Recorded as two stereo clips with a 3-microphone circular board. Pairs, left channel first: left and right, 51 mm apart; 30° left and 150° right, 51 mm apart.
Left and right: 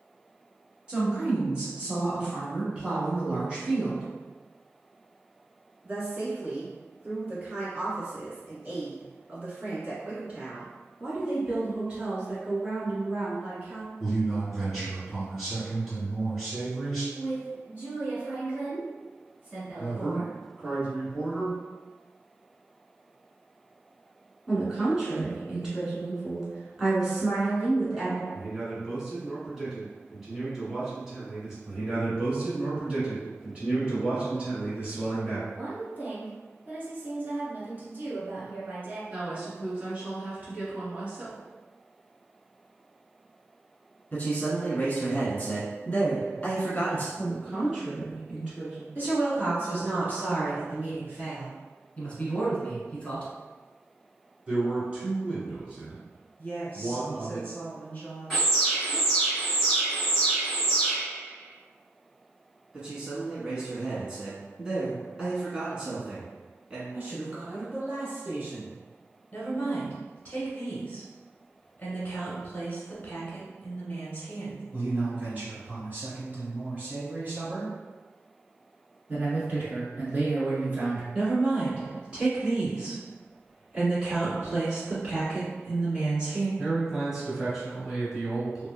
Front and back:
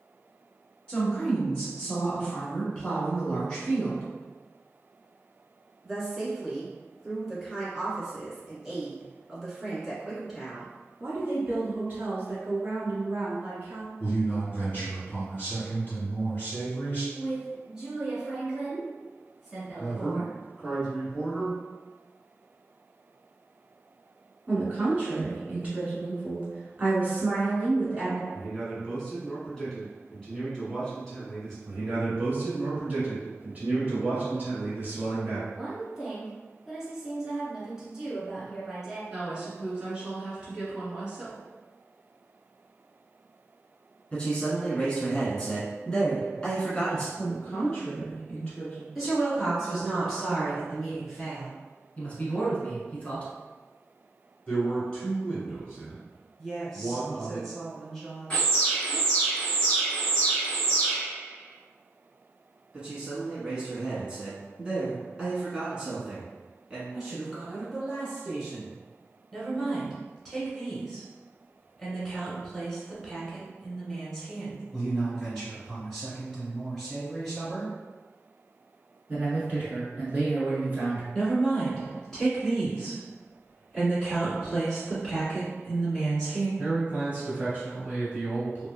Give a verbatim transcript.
Some cranes saw a farmer plowing a large field. Thus safely, through the kind offices and aid of the friends at Quakertown. Why do they build hotels that go round and round like how? Will you not venture upon a second and more savories? With Julia Franklin? Said the reporter. Cried the reporter. On the contrary, interrupted the fool, I was smiling with admiration. He neither boasted nor predicted, continuing to watch intently this. He neither boasted nor predicted, continuing to watch intently this swelling back. One would think, but as he seems to have nothing to do about here by day. Now I suppose I shall have to get one myself. But she suddenly raised her head and said, There, I have forgotten. On the contrary, interrupted. Mister Wilcox was not sorry that the meeting failed. He must be bored with me, he thought. There were two windows in it. Yes, one said Solomon John. But she suddenly raised her head and said, There, I have forgotten something. And I should have gone out of the last station. Never mind, take these. And the Count placed the packet in the man's hand. Will you not venture upon a second and more savory supper? Then I lifted her and laid her where you found her. Never mind, take these. And the Count placed the packet in the man's hand. Harry glanced affectionately at the old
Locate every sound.
0.9 s a woman speaking: 30° right, 1.6 m
5.8 s a woman speaking: 65° right, 1.5 m
11.0 s a woman speaking: 145° right, 1.2 m
14.0 s a man speaking: straight ahead, 1.8 m
17.1 s a woman speaking: 70° right, 2.0 m
19.8 s a man speaking: 105° right, 1.7 m
24.5 s a woman speaking: 160° right, 1.5 m
28.3 s a man speaking: 25° right, 1.3 m
31.6 s a man speaking: 130° right, 1.6 m
35.5 s a woman speaking: 75° right, 1.3 m
39.1 s a woman speaking: 100° right, 1.3 m
44.1 s a man speaking: 85° left, 1.2 m
47.2 s a woman speaking: 15° right, 1.3 m
49.0 s a woman speaking: 65° right, 1.5 m
52.0 s a man speaking: 55° left, 1.2 m
54.5 s a man speaking: 30° right, 1.9 m
56.4 s a woman speaking: 120° left, 1.3 m
58.3 s an alarm: 15° right, 1.5 m
62.7 s a man speaking: 130° right, 1.0 m
66.9 s a man speaking: 55° right, 1.5 m
69.3 s a woman speaking: 130° left, 1.3 m
74.7 s a man speaking: 50° right, 1.9 m
79.1 s a man speaking: 115° right, 1.4 m
81.1 s a woman speaking: 35° right, 1.9 m
86.6 s a man speaking: 170° right, 1.6 m